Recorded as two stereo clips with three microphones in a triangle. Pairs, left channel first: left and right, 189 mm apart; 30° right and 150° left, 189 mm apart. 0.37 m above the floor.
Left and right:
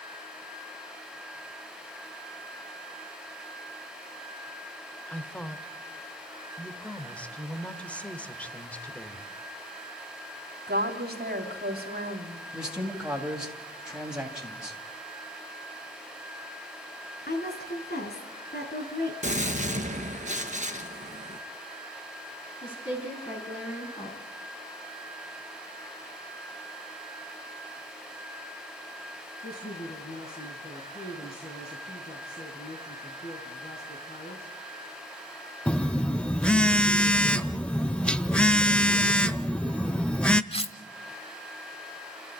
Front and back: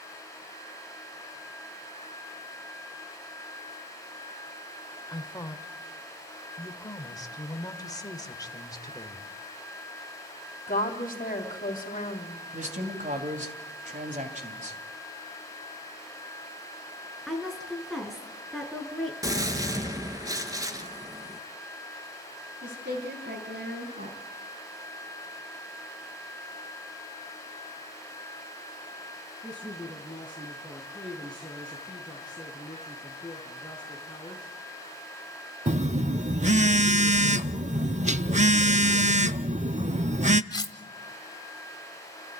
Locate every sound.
5.1 s a woman speaking: 15° left, 1.3 m
10.7 s a woman speaking: 65° right, 3 m
12.5 s a man speaking: 175° right, 2.5 m
17.3 s a woman speaking: 60° left, 4.5 m
19.2 s a gunshot: 140° right, 1.7 m
22.6 s a woman speaking: 150° left, 3.5 m
29.4 s a woman speaking: 55° left, 3.5 m
35.7 s a phone buzzing: 170° left, 0.5 m
40.5 s cutlery clinking: 35° left, 0.9 m